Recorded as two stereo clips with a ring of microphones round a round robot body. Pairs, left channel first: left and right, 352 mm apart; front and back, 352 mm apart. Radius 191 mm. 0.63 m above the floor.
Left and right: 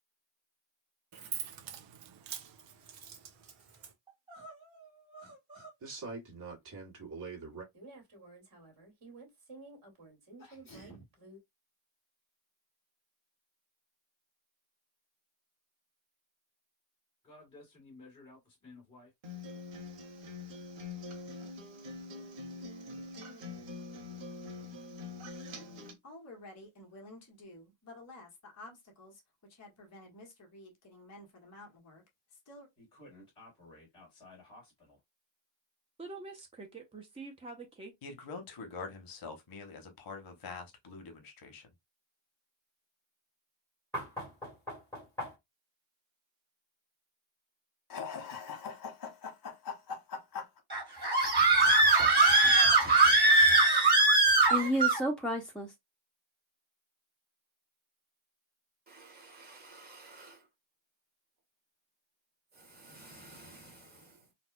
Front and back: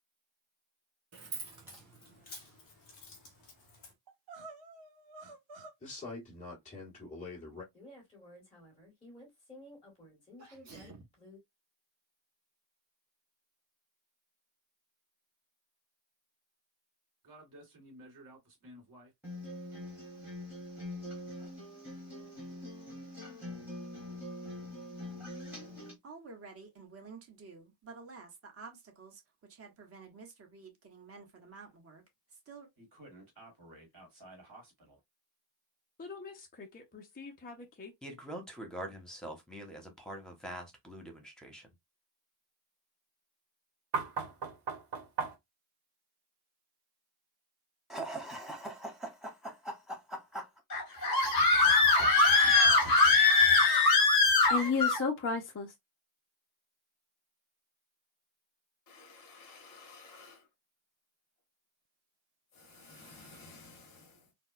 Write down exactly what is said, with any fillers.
This sight did not tend to allay the re- Soon afterwards, however, he went singing upwards into red, blue... God of Destiny measured out the span of life. All were ready and willing to do, but alas, the obstacles which had prevented Mister Reed getting men for the mountain work still... He couldn't operate outside a hospital. Little Miss Cricket perceived how the cake... He had grown to regard himself merely as a part of a vast blue demonstration. And he was so priceless.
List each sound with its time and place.
1.1 s keys jangling: 130° right, 0.7 m; by 3.9 s 35° right, 1.6 m
4.1 s crying: 165° right, 1.2 m
5.8 s a man speaking: 70° right, 1.7 m
7.7 s a woman speaking: 75° right, 2 m
10.4 s a sneeze: 140° left, 0.9 m
17.2 s a man speaking: 165° left, 2 m
19.2 s a guitar: 95° right, 1.0 m
26.0 s a woman speaking: 135° left, 1.2 m
32.8 s a man speaking: 165° left, 1.7 m
36.0 s a woman speaking: 35° right, 0.6 m
38.0 s a man speaking: 90° left, 1.0 m
43.9 s knocking: 170° left, 1.3 m
47.9 s laughter: 90° left, 1.2 m
50.7 s a scream: 30° right, 2 m
54.5 s a woman speaking: 5° left, 0.6 m
58.9 s breathing: 30° right, 1.2 m